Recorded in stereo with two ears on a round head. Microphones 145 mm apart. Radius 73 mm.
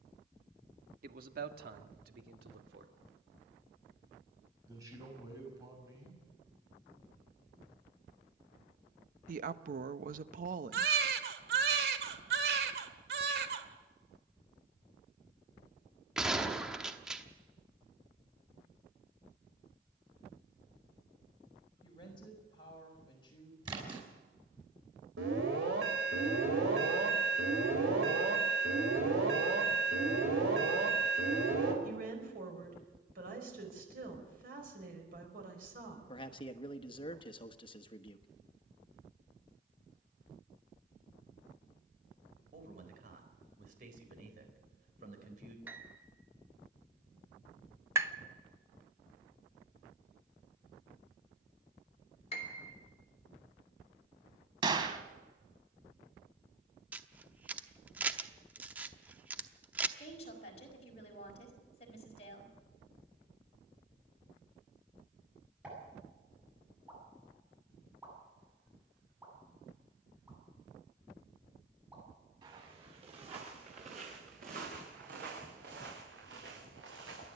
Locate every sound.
1.0 s a man speaking: 55° right (ahead or behind), 1.5 m; by 2.9 s 75° right (ahead or behind), 2.5 m
4.7 s a man speaking: 20° right (ahead or behind), 5.5 m
9.3 s a woman speaking: 55° right (ahead or behind), 0.8 m
10.7 s a baby crying: 65° right (ahead or behind), 1.6 m
16.2 s a gunshot: 5° right (ahead or behind), 1.1 m
21.8 s a woman speaking: 30° left (ahead or behind), 5.5 m
23.6 s a splash: 30° right (ahead or behind), 5.5 m
25.2 s an alarm: 80° right, 4.5 m
31.8 s a woman speaking: 60° right (ahead or behind), 5 m
36.1 s a man speaking: 30° left (ahead or behind), 1.2 m
42.5 s a man speaking: 55° right (ahead or behind), 4 m
45.7 s a piano: 10° right (ahead or behind), 1.7 m
48.0 s tapping: 15° right (ahead or behind), 1.0 m
52.3 s a piano: 40° left (ahead or behind), 3 m
54.6 s a gunshot: 30° right (ahead or behind), 1.7 m
56.9 s a camera shutter: 10° right (ahead or behind), 0.9 m
60.0 s a woman speaking: 40° left (ahead or behind), 5 m
65.6 s a pop: 10° right (ahead or behind), 8.5 m
72.4 s footsteps: 30° right (ahead or behind), 7.5 m; by 77.4 s 85° right, 7.5 m